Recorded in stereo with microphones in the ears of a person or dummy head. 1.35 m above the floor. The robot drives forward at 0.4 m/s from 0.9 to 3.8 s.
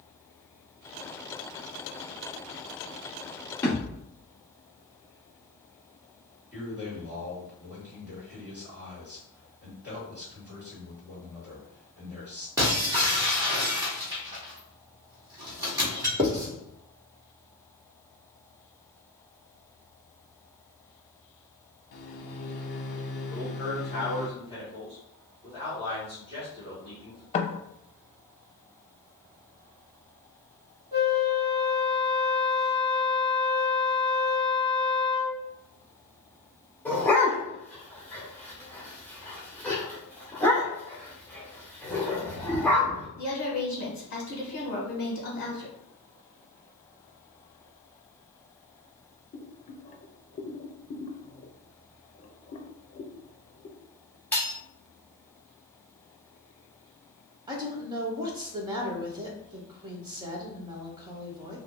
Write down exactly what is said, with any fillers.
Here they lolled, blinking their hideous eyes, and doubtless conversing with one another in their st- Little curved towers and pinnacles, with outlines suggestive of leaping. The other arrangements as to the funeral remained unaltered. I don't know what's the matter with it, the Queen said in a melancholy voice.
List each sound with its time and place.
3.6 s a thud: 15° left (ahead or behind), 1.0 m
6.5 s a man speaking: 5° right (ahead or behind), 1.9 m
12.6 s breaking glass: 10° right (ahead or behind), 0.9 m
16.2 s writing: 15° right (ahead or behind), 1.4 m
21.9 s a microwave: 45° left (ahead or behind), 0.7 m
23.3 s a man speaking: 25° left (ahead or behind), 1.3 m
27.3 s knocking: 35° left (ahead or behind), 0.5 m
30.9 s a flute: 15° right (ahead or behind), 1.4 m
36.9 s a dog barking: 10° left (ahead or behind), 1.3 m
43.2 s a woman speaking: 50° left (ahead or behind), 1.1 m
49.3 s boiling: 30° left (ahead or behind), 0.5 m
54.3 s breaking glass: 10° left (ahead or behind), 1.3 m
57.5 s a woman speaking: 20° right (ahead or behind), 0.6 m